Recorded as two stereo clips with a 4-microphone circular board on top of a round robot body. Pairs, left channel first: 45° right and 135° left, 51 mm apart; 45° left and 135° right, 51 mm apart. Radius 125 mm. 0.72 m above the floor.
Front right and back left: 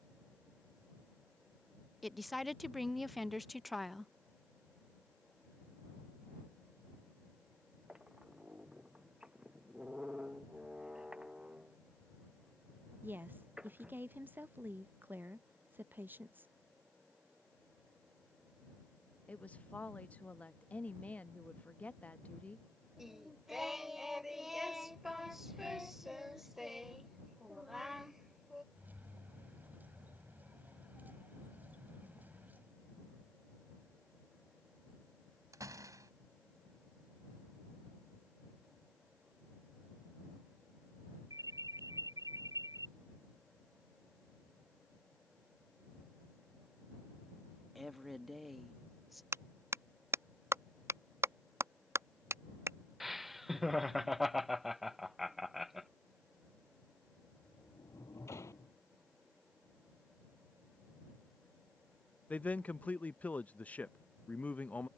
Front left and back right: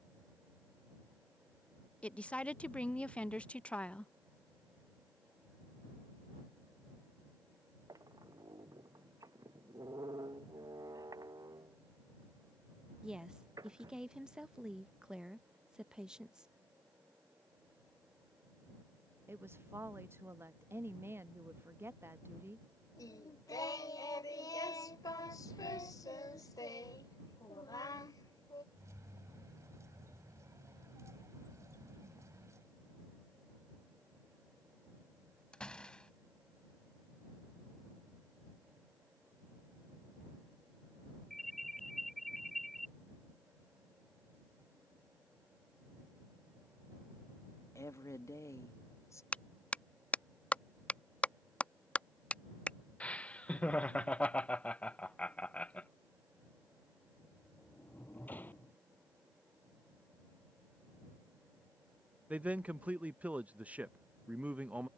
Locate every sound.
2.0 s a woman speaking: 50° left
7.9 s a squeak: 150° right
13.0 s a woman speaking: 155° left
19.3 s a woman speaking: 105° right
23.0 s singing: 50° left
28.7 s keys jangling: 165° right
35.5 s a door slam: 120° left
41.3 s an alarm: 130° left
47.8 s a woman speaking: 45° left
49.3 s a clap: 110° left
53.0 s laughter: 55° left
57.3 s a sliding door: 10° right
62.3 s a man speaking: 90° right